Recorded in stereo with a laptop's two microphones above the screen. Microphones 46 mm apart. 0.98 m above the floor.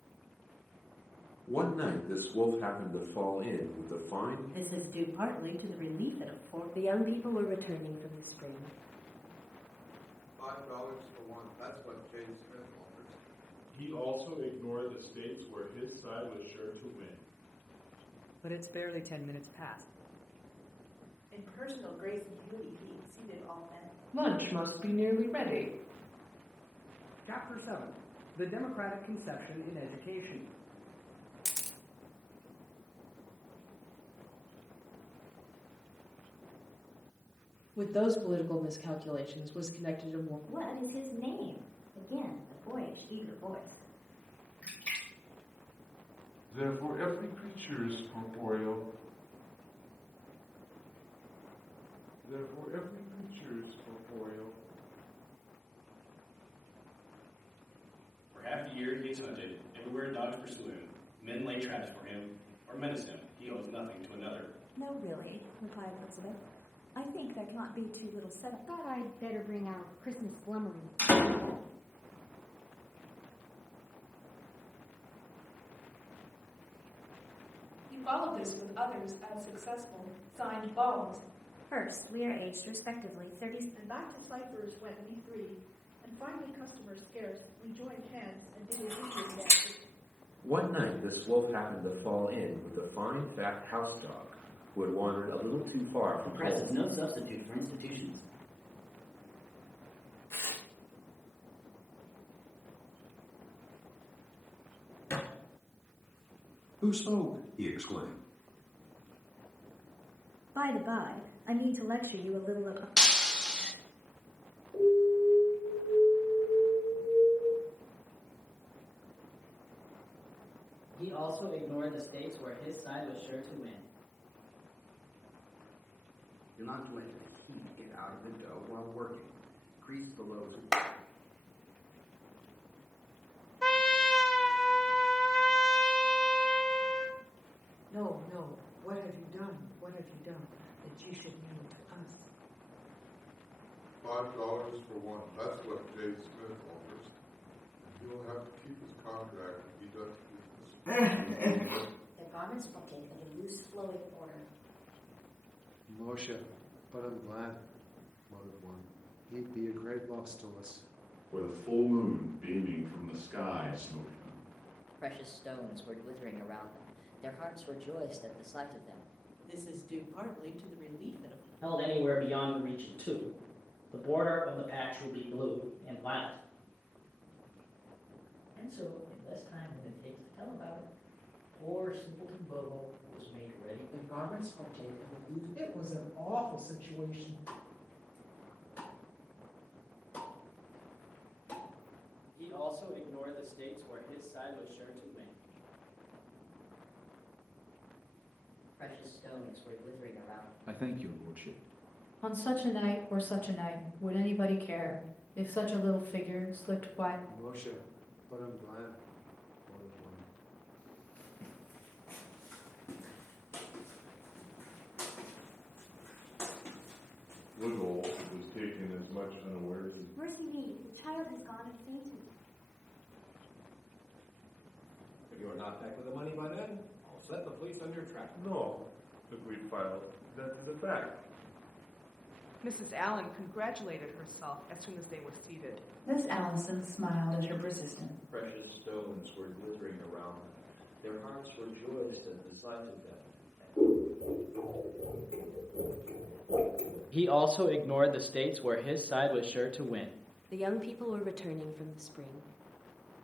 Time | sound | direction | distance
1.5 | a man speaking | 55° left (ahead or behind) | 1.3 m
4.5 | a woman speaking | 55° right (ahead or behind) | 1.1 m
6.8 | a woman speaking | 50° left (ahead or behind) | 1.0 m
10.4 | a man speaking | 80° left | 4 m
13.7 | a man speaking | 45° left (ahead or behind) | 4 m
18.4 | a man speaking | 65° left (ahead or behind) | 0.5 m
21.3 | a woman speaking | 85° left | 3 m
24.1 | a woman speaking | 35° right (ahead or behind) | 1.3 m
27.2 | a man speaking | 50° left (ahead or behind) | 0.8 m
31.4 | a camera shutter | 10° right (ahead or behind) | 0.5 m
37.8 | a woman speaking | 10° left (ahead or behind) | 1.0 m
40.5 | a woman speaking | 45° left (ahead or behind) | 1.5 m
44.6 | a splash | 35° left (ahead or behind) | 2 m
46.5 | a man speaking | 40° left (ahead or behind) | 2.5 m
52.2 | a man speaking | 65° left (ahead or behind) | 1.1 m
58.3 | a man speaking | 5° left (ahead or behind) | 2.5 m
64.8 | a woman speaking | 60° left (ahead or behind) | 1.0 m
68.7 | a woman speaking | 35° left (ahead or behind) | 0.6 m
71.0 | a door slam | 45° left (ahead or behind) | 0.9 m
77.9 | a woman speaking | 5° left (ahead or behind) | 2.5 m
81.7 | a woman speaking | 65° left (ahead or behind) | 1.1 m
83.8 | a woman speaking | 30° right (ahead or behind) | 2.0 m
88.7 | chewing | 75° left (ahead or behind) | 3.5 m
90.4 | a man speaking | 50° right (ahead or behind) | 1.2 m
96.2 | a man speaking | 40° left (ahead or behind) | 3.5 m
100.3 | tearing paper | 55° left (ahead or behind) | 0.8 m
105.1 | a thud | 65° left (ahead or behind) | 3 m
106.8 | a man speaking | 30° left (ahead or behind) | 1.3 m
110.5 | a woman speaking | 60° right (ahead or behind) | 0.9 m
113.0 | breaking glass | 15° left (ahead or behind) | 0.6 m
114.7 | an alarm | 70° left (ahead or behind) | 4 m
121.0 | a man speaking | 65° left (ahead or behind) | 3 m
126.6 | a man speaking | 55° left (ahead or behind) | 1.7 m
130.7 | a clap | 10° left (ahead or behind) | 1.2 m
133.6 | a trumpet | 15° left (ahead or behind) | 0.7 m
137.9 | a woman speaking | 20° right (ahead or behind) | 2 m
144.0 | a man speaking | 60° left (ahead or behind) | 2.5 m
150.9 | crying | 45° left (ahead or behind) | 3.5 m
152.2 | a woman speaking | 80° left | 4 m
155.9 | a man speaking | 20° right (ahead or behind) | 0.8 m
161.3 | a man speaking | 20° right (ahead or behind) | 2.5 m
165.0 | a man speaking | 10° left (ahead or behind) | 0.7 m
169.4 | a woman speaking | centre (ahead or behind) | 1.1 m
171.6 | a man speaking | 45° left (ahead or behind) | 1.1 m
178.6 | a man speaking | 80° left | 3 m
183.9 | a woman speaking | 75° left (ahead or behind) | 2.5 m
185.6 | a woman speaking | 35° left (ahead or behind) | 2 m
187.5 | a pop | 55° left (ahead or behind) | 3.5 m
192.3 | a man speaking | 70° left (ahead or behind) | 2 m
198.8 | a man speaking | 65° left (ahead or behind) | 4 m
200.7 | a man speaking | 40° right (ahead or behind) | 0.7 m
202.2 | a woman speaking | 45° left (ahead or behind) | 1.1 m
207.2 | a man speaking | 55° left (ahead or behind) | 2.5 m
210.8 | footsteps | 30° left (ahead or behind) | 1.1 m
217.6 | a man speaking | 65° left (ahead or behind) | 1.4 m
220.2 | a woman speaking | 60° left (ahead or behind) | 2.5 m
225.3 | a man speaking | 55° left (ahead or behind) | 3 m
228.3 | a man speaking | 45° left (ahead or behind) | 1.1 m
232.6 | a woman speaking | 20° left (ahead or behind) | 0.8 m
236.1 | a woman speaking | 70° left (ahead or behind) | 4.5 m
238.3 | a man speaking | 60° left (ahead or behind) | 2.5 m
243.8 | scissors | 70° left (ahead or behind) | 2.5 m
247.1 | a man speaking | 25° right (ahead or behind) | 0.5 m
250.5 | a woman speaking | 10° right (ahead or behind) | 0.5 m